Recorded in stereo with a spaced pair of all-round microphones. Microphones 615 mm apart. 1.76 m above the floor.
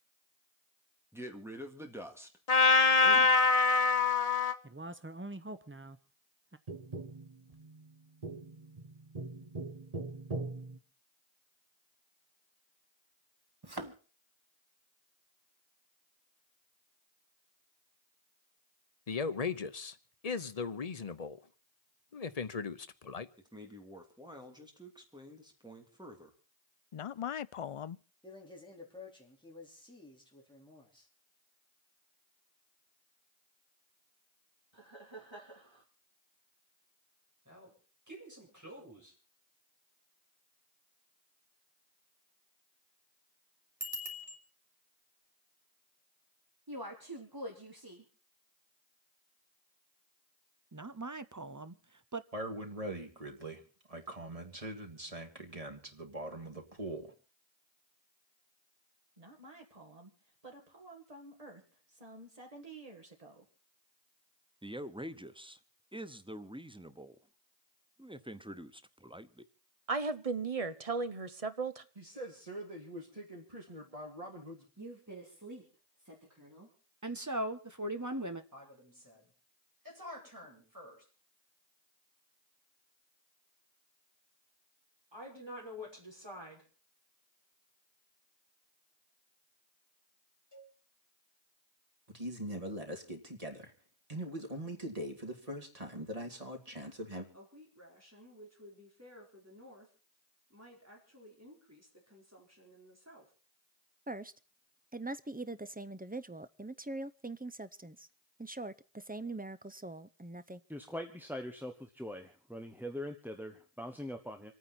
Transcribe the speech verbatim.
Get rid of the dust. Eight. It was her only hope now. The outrageous is the reasonable, if introduced politely. It may be worthwhile just to explain this point further. Not my poem. Feeling his end approaching, he was seized with remorse. Now, give me some clothes. You are too good, you see. Not my poem, but... Fire when ready, Gridley, I commented and sank again to the bottom of the pool. Not my poem, but a poem from Earth some seventy years ago. The outrageous is the reasonable, if introduced politely. I have been near telling her several times. He says, sir, that he was taken prisoner by Robin Hood's... You've been asleep, said the colonel. And so, the forty-one women... Five of them said, it's our turn first. I did not know what to decide. He's never let us get together, and it was only today for the first time that I saw a chance of him. A wheat ration, which would be fair for the North, might actually increase the consumption in the South. First, it must be either the same individual, immaterial thinking substance. In short, the same numerical soul, and nothing. She was quite beside herself with joy, running hither and thither, bouncing up on him.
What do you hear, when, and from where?
1.1 s a man speaking: 5° right (ahead or behind), 2 m
2.5 s a trumpet: 80° left, 1.2 m
4.6 s a man speaking: 20° right (ahead or behind), 0.6 m
6.7 s tapping: 75° right (ahead or behind), 1.3 m
13.6 s a thud: 40° right (ahead or behind), 1.2 m
19.1 s a man speaking: 75° left (ahead or behind), 1.0 m
23.4 s a man speaking: 5° right (ahead or behind), 3 m
26.9 s a woman speaking: 60° left (ahead or behind), 0.5 m
28.2 s a man speaking: 10° left (ahead or behind), 4.5 m
34.7 s laughter: 45° right (ahead or behind), 3.5 m
37.5 s a man speaking: 30° right (ahead or behind), 7.5 m
43.8 s a bicycle bell: 60° right (ahead or behind), 3 m
46.7 s a woman speaking: 35° right (ahead or behind), 1.7 m
50.7 s a woman speaking: 30° right (ahead or behind), 0.7 m
52.3 s a man speaking: 70° right (ahead or behind), 2.5 m
59.2 s a woman speaking: 85° right, 2.5 m
64.6 s a man speaking: 10° right (ahead or behind), 0.8 m
69.9 s a woman speaking: 65° right (ahead or behind), 1.0 m
72.0 s a man speaking: 75° right (ahead or behind), 2.5 m
74.8 s a woman speaking: 30° right (ahead or behind), 3 m
77.0 s a woman speaking: 30° right (ahead or behind), 1.3 m
78.5 s a woman speaking: 30° right (ahead or behind), 9.5 m
85.1 s a woman speaking: 45° right (ahead or behind), 6 m
90.5 s a cowbell: 30° left (ahead or behind), 5 m
92.1 s a man speaking: 75° right (ahead or behind), 2.5 m
97.3 s a woman speaking: 25° right (ahead or behind), 4.5 m
104.1 s a woman speaking: 15° right (ahead or behind), 0.5 m
110.7 s a man speaking: 5° right (ahead or behind), 1.0 m